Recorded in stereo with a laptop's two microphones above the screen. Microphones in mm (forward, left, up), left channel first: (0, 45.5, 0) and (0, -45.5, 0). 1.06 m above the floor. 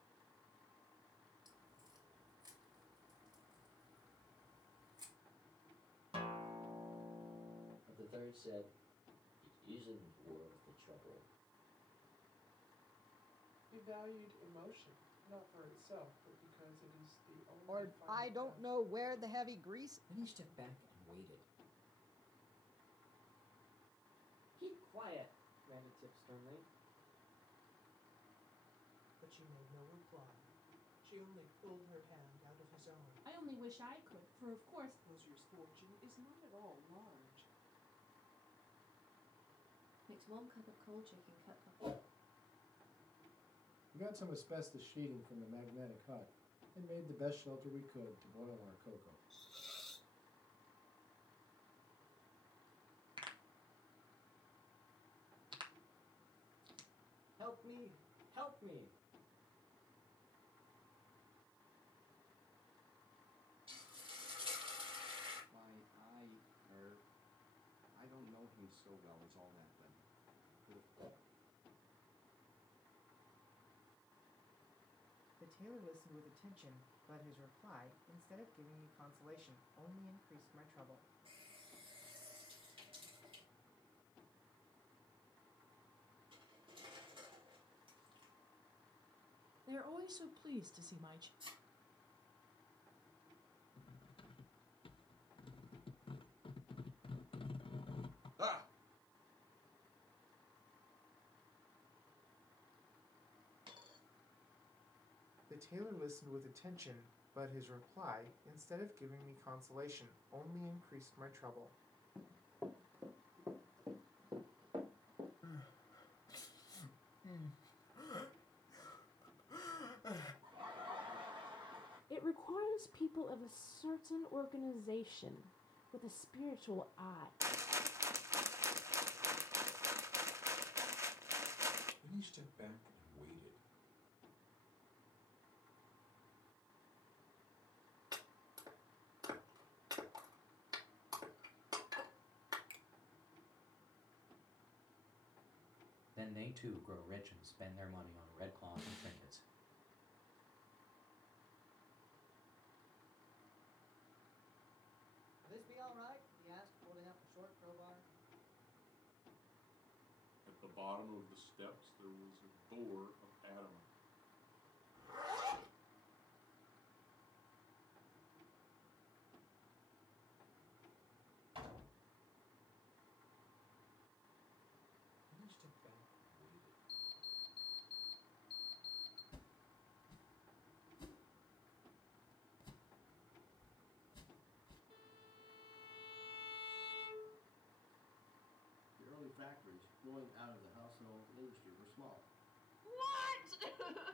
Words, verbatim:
The third set isn't worth the trouble. He valued emotion, not for itself, but because it is the only... Or I don't time. know where the heavy grease... Then he stepped back and waited. Keep quiet, commanded Tip sternly. But she made no reply. She only pulled her hand out of his own. I only wish I could, for of course... Hosier's fortune is not at all large. Mix one cup of cold chicken cut up. We got some asbestos sheeting from the magnetic hut and made the best shelter we could to boil our cocoa. Help me! Help me! Why, I, er, I don't know him so well as all that, but could have... The tailor listened with attention, but his reply, instead of giving me consolation, only increased my trouble. They are always so pleased to see my ch- Ah! The tailor listened with attention, but his reply, instead of giving me consolation, only increased my trouble. It requires people of a certain organization with a spiritual eye. Then he stepped back and waited. Then they too grow rich and spend their money on red cloth and trinkets. Will this be all right? He asked, holding up a short crowbar. At the bottom of the steps there was a door of Adam. He stepped back and waited. The early factories growing out of the household industry were small. What?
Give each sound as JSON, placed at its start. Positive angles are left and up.
{"t": 1.4, "sound": "a crack", "side_deg": -55, "distance_m": 3.0}
{"t": 6.1, "sound": "a guitar", "side_deg": -80, "distance_m": 1.6}
{"t": 7.9, "sound": "a man speaking", "side_deg": -70, "distance_m": 3.5}
{"t": 13.7, "sound": "a woman speaking", "side_deg": -75, "distance_m": 4.5}
{"t": 17.7, "sound": "a woman speaking", "side_deg": -45, "distance_m": 0.6}
{"t": 20.1, "sound": "a man speaking", "side_deg": -45, "distance_m": 1.7}
{"t": 24.6, "sound": "a man speaking", "side_deg": -75, "distance_m": 3.0}
{"t": 29.2, "sound": "a woman speaking", "side_deg": -75, "distance_m": 4.5}
{"t": 33.2, "sound": "a woman speaking", "side_deg": -45, "distance_m": 0.9}
{"t": 35.0, "sound": "a woman speaking", "side_deg": -75, "distance_m": 2.5}
{"t": 40.1, "sound": "a woman speaking", "side_deg": -70, "distance_m": 1.3}
{"t": 41.8, "sound": "a whoosh", "side_deg": -70, "distance_m": 3.0}
{"t": 43.9, "sound": "a man speaking", "side_deg": -40, "distance_m": 1.8}
{"t": 49.3, "sound": "a hiss", "side_deg": 5, "distance_m": 0.9}
{"t": 53.2, "sound": "a pop", "side_deg": -60, "distance_m": 1.4}
{"t": 57.4, "sound": "a man speaking", "side_deg": -80, "distance_m": 3.0}
{"t": 63.7, "sound": "frying", "side_deg": -75, "distance_m": 5.0}
{"t": 65.5, "sound": "a man speaking", "side_deg": -70, "distance_m": 1.9}
{"t": 71.0, "sound": "a whoosh", "side_deg": -60, "distance_m": 3.5}
{"t": 75.4, "sound": "a man speaking", "side_deg": -15, "distance_m": 0.8}
{"t": 81.2, "sound": "a running tap", "side_deg": -85, "distance_m": 3.5}
{"t": 86.3, "sound": "cutlery clinking", "side_deg": -65, "distance_m": 1.8}
{"t": 89.7, "sound": "a woman speaking", "side_deg": -50, "distance_m": 1.2}
{"t": 91.4, "sound": "a thud", "side_deg": -70, "distance_m": 3.5}
{"t": 93.8, "sound": "cutlery clinking", "side_deg": 70, "distance_m": 0.5}
{"t": 98.4, "sound": "a shout", "side_deg": -40, "distance_m": 1.0}
{"t": 103.7, "sound": "a dropped coin", "side_deg": -65, "distance_m": 1.9}
{"t": 105.5, "sound": "a man speaking", "side_deg": -35, "distance_m": 1.2}
{"t": 112.2, "sound": "running footsteps", "side_deg": -10, "distance_m": 2.5}
{"t": 115.4, "sound": "crying", "side_deg": 40, "distance_m": 1.0}
{"t": 120.4, "sound": "laughter", "side_deg": -55, "distance_m": 1.0}
{"t": 122.1, "sound": "a woman speaking", "side_deg": 45, "distance_m": 0.5}
{"t": 127.4, "sound": "a rattle", "side_deg": -30, "distance_m": 0.7}
{"t": 132.0, "sound": "a man speaking", "side_deg": -60, "distance_m": 2.5}
{"t": 138.1, "sound": "chopping", "side_deg": -45, "distance_m": 2.5}
{"t": 142.7, "sound": "a finger snap", "side_deg": -75, "distance_m": 1.2}
{"t": 146.2, "sound": "a man speaking", "side_deg": -45, "distance_m": 3.0}
{"t": 148.8, "sound": "a snare drum", "side_deg": 0, "distance_m": 1.0}
{"t": 155.4, "sound": "a man speaking", "side_deg": -50, "distance_m": 1.6}
{"t": 160.5, "sound": "a man speaking", "side_deg": -60, "distance_m": 2.5}
{"t": 164.9, "sound": "a zipper", "side_deg": -55, "distance_m": 2.0}
{"t": 171.6, "sound": "a door slam", "side_deg": -80, "distance_m": 5.0}
{"t": 175.3, "sound": "a man speaking", "side_deg": -85, "distance_m": 3.0}
{"t": 176.9, "sound": "an alarm clock", "side_deg": 0, "distance_m": 1.3}
{"t": 179.3, "sound": "a whoosh", "side_deg": 55, "distance_m": 1.0}
{"t": 184.9, "sound": "a violin", "side_deg": -80, "distance_m": 2.0}
{"t": 189.0, "sound": "a man speaking", "side_deg": -75, "distance_m": 5.0}
{"t": 192.8, "sound": "laughter", "side_deg": -10, "distance_m": 1.5}